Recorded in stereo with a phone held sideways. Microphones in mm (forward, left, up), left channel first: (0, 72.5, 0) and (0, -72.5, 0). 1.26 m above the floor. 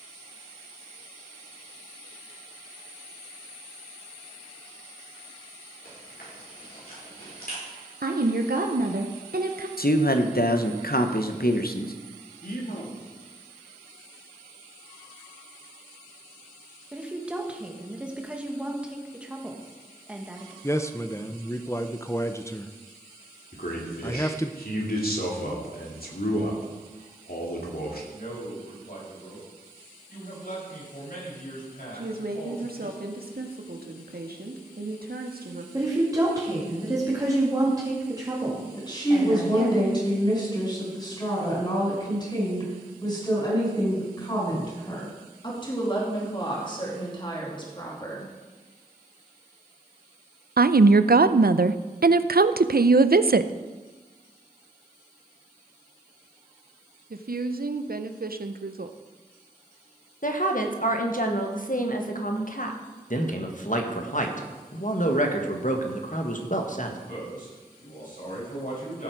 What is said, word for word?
I am your godmother, and have come... two hundred thousand copies of Peterson's. But if you don't hate him, it is because you won't take the trouble. And that is... Yes, madame, replied the coadjutor. The great fish I have to... heaved itself up and threw out all the twelve. No, replied the rogue. You have left me for many years past. She is making herself indispensable to the patient, and he turns to her. But if you don't hate him, it is because you won't take the trouble. But she and was one day to be mistress of the Strata, and all it contained was still anything common to her. Up to eleven o'clock, certain attire was proper. I am your godmother, and have come to pay you a visit. Diffusing beneficent result. Their habits are in general the same as the common cat. Then came a flight for height. While no records were broken, the crowd was well satisfied. You are sorry for what you've done.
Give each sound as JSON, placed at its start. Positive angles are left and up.
{"t": 5.8, "sound": "chewing", "side_deg": 85, "distance_m": 5.0}
{"t": 8.0, "sound": "a woman speaking", "side_deg": -75, "distance_m": 0.8}
{"t": 9.8, "sound": "a man speaking", "side_deg": 80, "distance_m": 1.0}
{"t": 12.4, "sound": "a man speaking", "side_deg": 75, "distance_m": 2.5}
{"t": 16.9, "sound": "a woman speaking", "side_deg": -10, "distance_m": 1.7}
{"t": 20.6, "sound": "a man speaking", "side_deg": 20, "distance_m": 0.6}
{"t": 23.5, "sound": "a man speaking", "side_deg": 75, "distance_m": 2.5}
{"t": 28.1, "sound": "a man speaking", "side_deg": 70, "distance_m": 6.5}
{"t": 31.9, "sound": "a woman speaking", "side_deg": -85, "distance_m": 1.7}
{"t": 35.7, "sound": "a woman speaking", "side_deg": -25, "distance_m": 2.5}
{"t": 38.8, "sound": "a woman speaking", "side_deg": 30, "distance_m": 5.0}
{"t": 45.4, "sound": "a woman speaking", "side_deg": 30, "distance_m": 2.5}
{"t": 50.6, "sound": "a woman speaking", "side_deg": -80, "distance_m": 0.5}
{"t": 57.1, "sound": "a woman speaking", "side_deg": -75, "distance_m": 0.7}
{"t": 60.2, "sound": "a woman speaking", "side_deg": 65, "distance_m": 1.3}
{"t": 63.1, "sound": "a man speaking", "side_deg": 60, "distance_m": 1.5}
{"t": 67.1, "sound": "a man speaking", "side_deg": 65, "distance_m": 5.5}